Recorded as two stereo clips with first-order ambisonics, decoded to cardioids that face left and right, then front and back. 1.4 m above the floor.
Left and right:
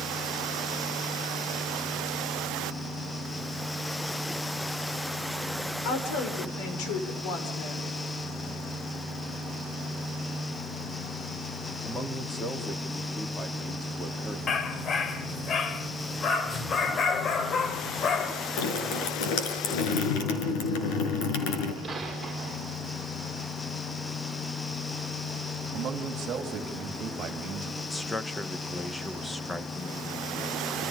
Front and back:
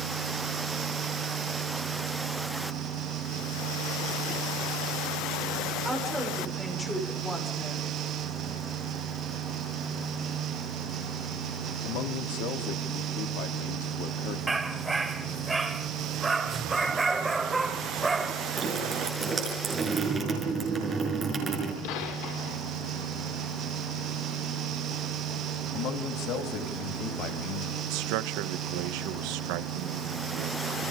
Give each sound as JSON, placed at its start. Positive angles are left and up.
{"t": 5.8, "sound": "a woman speaking", "azimuth_deg": 90, "distance_m": 5.0}
{"t": 11.8, "sound": "a man speaking", "azimuth_deg": 10, "distance_m": 3.0}
{"t": 14.5, "sound": "a dog barking", "azimuth_deg": 115, "distance_m": 1.2}
{"t": 18.6, "sound": "dripping", "azimuth_deg": 105, "distance_m": 5.5}
{"t": 21.8, "sound": "a gunshot", "azimuth_deg": -5, "distance_m": 5.0}
{"t": 25.7, "sound": "a man speaking", "azimuth_deg": -40, "distance_m": 3.0}
{"t": 27.9, "sound": "a man speaking", "azimuth_deg": 175, "distance_m": 0.9}